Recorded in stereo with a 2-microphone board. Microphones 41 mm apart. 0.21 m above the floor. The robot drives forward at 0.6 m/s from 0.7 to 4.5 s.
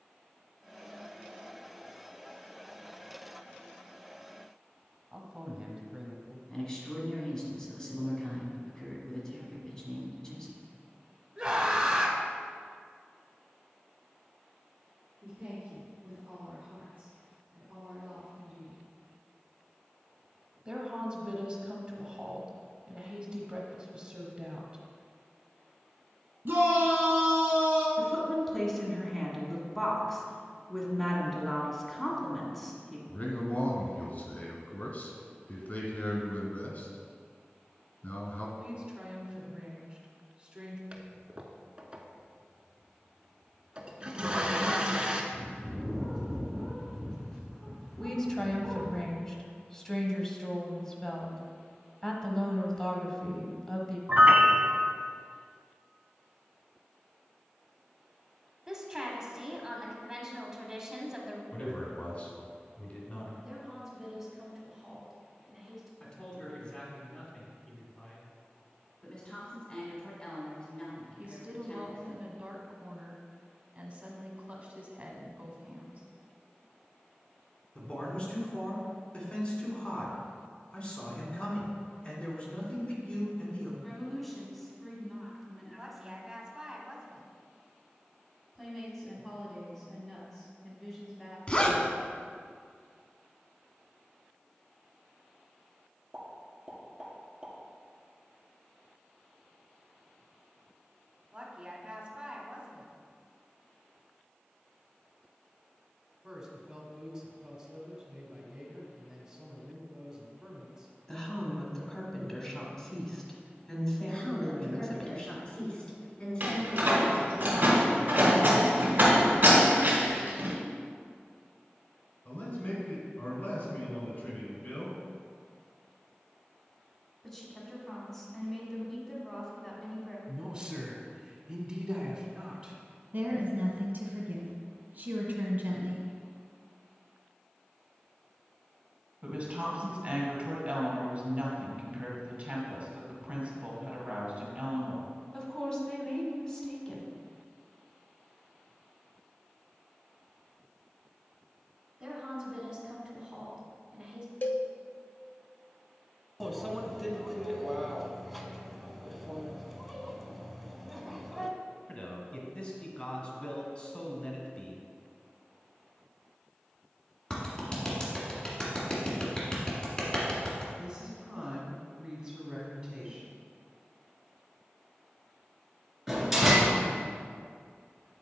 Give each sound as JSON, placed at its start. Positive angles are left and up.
{"t": 5.1, "sound": "a man speaking", "side_deg": -20, "distance_m": 1.0}
{"t": 6.5, "sound": "a man speaking", "side_deg": 20, "distance_m": 1.2}
{"t": 11.4, "sound": "a scream", "side_deg": -20, "distance_m": 1.0}
{"t": 15.2, "sound": "a woman speaking", "side_deg": -40, "distance_m": 2.0}
{"t": 20.6, "sound": "a woman speaking", "side_deg": -20, "distance_m": 1.2}
{"t": 26.4, "sound": "a shout", "side_deg": -60, "distance_m": 2.5}
{"t": 28.0, "sound": "a woman speaking", "side_deg": 5, "distance_m": 1.5}
{"t": 33.1, "sound": "a man speaking", "side_deg": 45, "distance_m": 1.5}
{"t": 38.6, "sound": "a woman speaking", "side_deg": -25, "distance_m": 1.4}
{"t": 40.9, "sound": "a toilet flushing", "side_deg": -30, "distance_m": 0.8}
{"t": 45.3, "sound": "a bird", "side_deg": 15, "distance_m": 2.5}
{"t": 48.0, "sound": "a woman speaking", "side_deg": 15, "distance_m": 1.0}
{"t": 54.1, "sound": "a piano", "side_deg": -35, "distance_m": 0.6}
{"t": 58.7, "sound": "a woman speaking", "side_deg": -10, "distance_m": 1.1}
{"t": 61.5, "sound": "a man speaking", "side_deg": 40, "distance_m": 2.0}
{"t": 63.4, "sound": "a woman speaking", "side_deg": -10, "distance_m": 2.0}
{"t": 66.0, "sound": "a man speaking", "side_deg": 25, "distance_m": 2.0}
{"t": 69.0, "sound": "a woman speaking", "side_deg": 30, "distance_m": 1.4}
{"t": 71.2, "sound": "a woman speaking", "side_deg": -30, "distance_m": 1.2}
{"t": 77.8, "sound": "a man speaking", "side_deg": 30, "distance_m": 1.9}
{"t": 83.8, "sound": "a woman speaking", "side_deg": 5, "distance_m": 1.3}
{"t": 85.8, "sound": "a woman speaking", "side_deg": -15, "distance_m": 1.1}
{"t": 88.5, "sound": "a woman speaking", "side_deg": 5, "distance_m": 1.3}
{"t": 91.5, "sound": "a zipper", "side_deg": 30, "distance_m": 0.8}
{"t": 96.1, "sound": "a pop", "side_deg": -25, "distance_m": 1.8}
{"t": 101.3, "sound": "a woman speaking", "side_deg": -25, "distance_m": 1.2}
{"t": 106.2, "sound": "a man speaking", "side_deg": -15, "distance_m": 1.6}
{"t": 111.1, "sound": "a woman speaking", "side_deg": 15, "distance_m": 1.3}
{"t": 114.1, "sound": "a woman speaking", "side_deg": 30, "distance_m": 2.0}
{"t": 116.4, "sound": "a door slam", "side_deg": -55, "distance_m": 1.4}
{"t": 122.2, "sound": "a man speaking", "side_deg": 50, "distance_m": 2.5}
{"t": 127.2, "sound": "a woman speaking", "side_deg": 10, "distance_m": 1.8}
{"t": 130.3, "sound": "a man speaking", "side_deg": -20, "distance_m": 1.4}
{"t": 133.1, "sound": "a woman speaking", "side_deg": -50, "distance_m": 1.5}
{"t": 139.2, "sound": "a woman speaking", "side_deg": -35, "distance_m": 1.8}
{"t": 145.3, "sound": "a woman speaking", "side_deg": 20, "distance_m": 1.1}
{"t": 152.0, "sound": "a woman speaking", "side_deg": -20, "distance_m": 2.0}
{"t": 154.4, "sound": "a cowbell", "side_deg": 60, "distance_m": 0.6}
{"t": 156.4, "sound": "a microwave", "side_deg": 5, "distance_m": 0.8}
{"t": 161.9, "sound": "a man speaking", "side_deg": 35, "distance_m": 1.3}
{"t": 167.3, "sound": "a clap", "side_deg": 20, "distance_m": 1.7}
{"t": 170.8, "sound": "a woman speaking", "side_deg": -20, "distance_m": 1.6}
{"t": 176.1, "sound": "a door slam", "side_deg": -5, "distance_m": 1.7}